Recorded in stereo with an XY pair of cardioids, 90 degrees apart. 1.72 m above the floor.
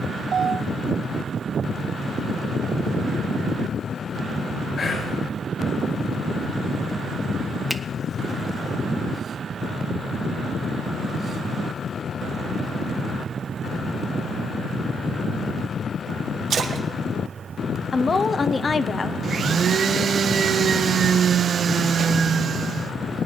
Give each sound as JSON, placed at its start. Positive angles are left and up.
{"t": 4.8, "sound": "whispering", "azimuth_deg": 55, "distance_m": 6.5}
{"t": 7.7, "sound": "a finger snap", "azimuth_deg": 15, "distance_m": 0.9}
{"t": 16.5, "sound": "a splash", "azimuth_deg": -65, "distance_m": 1.6}
{"t": 17.9, "sound": "a woman speaking", "azimuth_deg": 40, "distance_m": 0.8}
{"t": 19.2, "sound": "a blender", "azimuth_deg": -55, "distance_m": 0.7}